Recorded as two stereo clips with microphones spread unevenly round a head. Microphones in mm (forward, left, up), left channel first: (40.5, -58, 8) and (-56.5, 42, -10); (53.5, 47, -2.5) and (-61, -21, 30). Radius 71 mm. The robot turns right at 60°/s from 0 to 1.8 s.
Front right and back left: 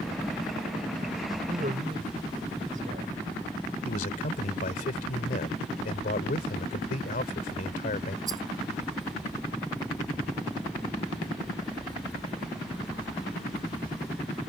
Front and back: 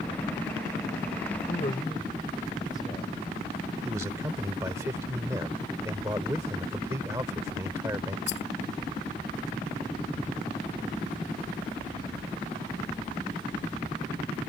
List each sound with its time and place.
1.5 s a man speaking: 75° left; by 3.1 s 95° left
3.9 s a man speaking: 80° right
8.3 s a rattle: 70° left